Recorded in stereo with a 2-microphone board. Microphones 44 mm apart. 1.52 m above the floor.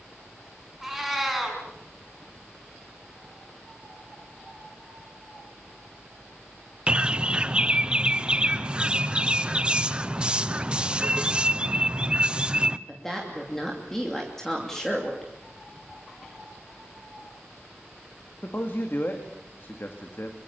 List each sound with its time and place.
0.8 s a cat meowing: 5° right (ahead or behind), 4.5 m
6.9 s a bird: 20° right (ahead or behind), 0.7 m
12.9 s a woman speaking: 10° left (ahead or behind), 3 m
18.4 s a man speaking: 50° left (ahead or behind), 2 m